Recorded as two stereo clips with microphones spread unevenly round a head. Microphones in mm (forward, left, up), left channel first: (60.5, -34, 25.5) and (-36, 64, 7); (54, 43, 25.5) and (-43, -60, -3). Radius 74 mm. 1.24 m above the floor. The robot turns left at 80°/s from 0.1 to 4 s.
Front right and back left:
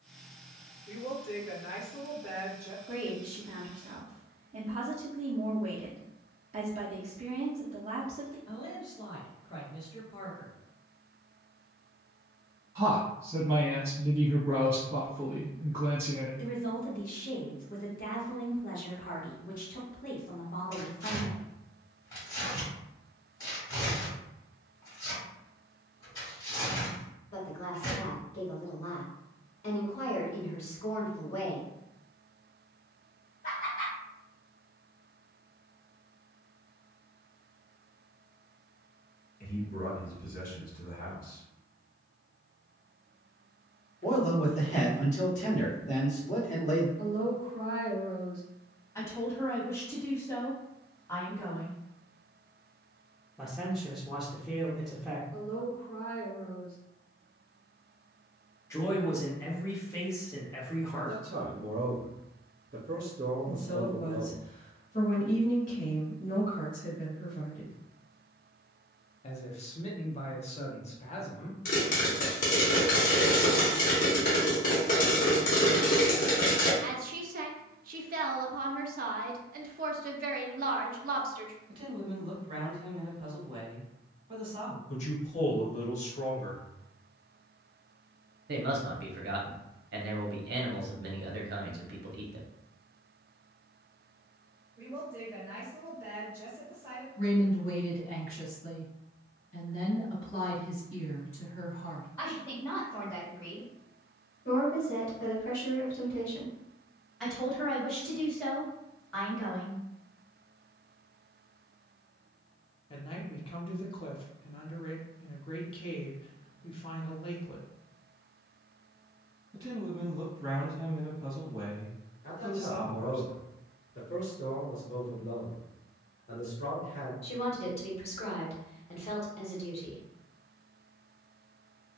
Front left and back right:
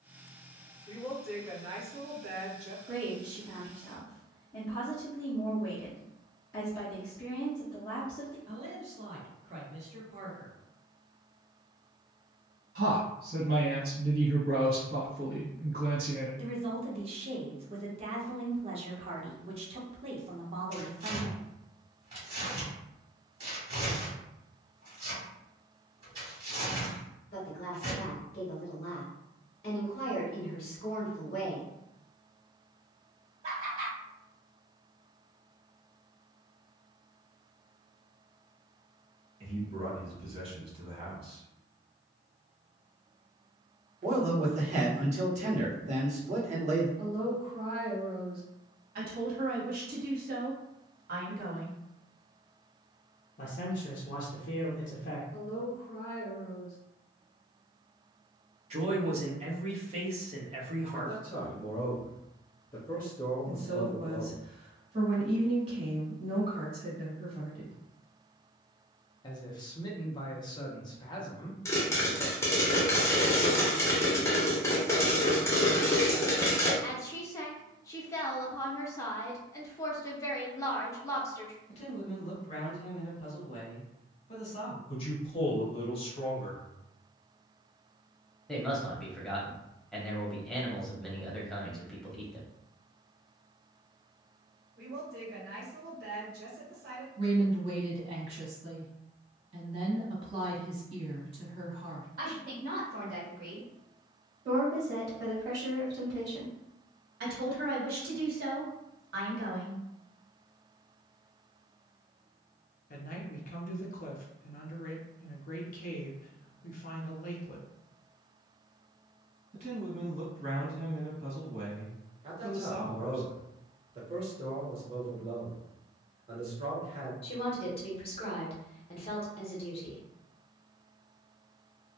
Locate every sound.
0.9 s a woman speaking: 15° right, 0.6 m; by 2.8 s 170° right, 0.6 m
2.9 s a woman speaking: 160° right, 0.5 m; by 8.4 s 110° left, 0.5 m
8.5 s a man speaking: 110° right, 0.9 m
12.8 s a man speaking: 160° right, 1.2 m
16.4 s a woman speaking: 80° right, 0.8 m
20.7 s tearing paper: 85° right, 1.4 m
27.3 s a woman speaking: straight ahead, 0.9 m
33.4 s laughter: 90° right, 1.2 m
39.4 s a man speaking: 85° right, 1.2 m
44.0 s a man speaking: 90° right, 0.9 m
47.0 s a woman speaking: 170° left, 0.9 m
49.0 s a woman speaking: 120° right, 1.1 m
53.4 s a man speaking: 55° left, 0.6 m
55.3 s a woman speaking: 20° left, 0.7 m
58.7 s a man speaking: 120° right, 0.8 m
60.9 s a man speaking: 115° left, 0.7 m
63.5 s a woman speaking: 85° right, 1.3 m
69.2 s a man speaking: 15° right, 0.6 m
71.7 s a pop: 30° right, 0.8 m
76.8 s a woman speaking: 120° left, 0.6 m
81.7 s a man speaking: 95° left, 1.0 m
84.9 s a man speaking: 5° right, 0.9 m
88.5 s a man speaking: 135° left, 0.7 m
94.8 s a woman speaking: 150° right, 1.0 m
97.2 s a woman speaking: 90° right, 1.4 m
102.2 s a woman speaking: 120° right, 1.0 m
104.5 s a woman speaking: 85° right, 1.2 m
107.2 s a woman speaking: 135° right, 1.1 m
112.9 s a man speaking: 10° left, 0.5 m
119.5 s a man speaking: 165° right, 1.3 m
122.2 s a man speaking: 90° right, 1.1 m
127.2 s a woman speaking: 5° right, 0.9 m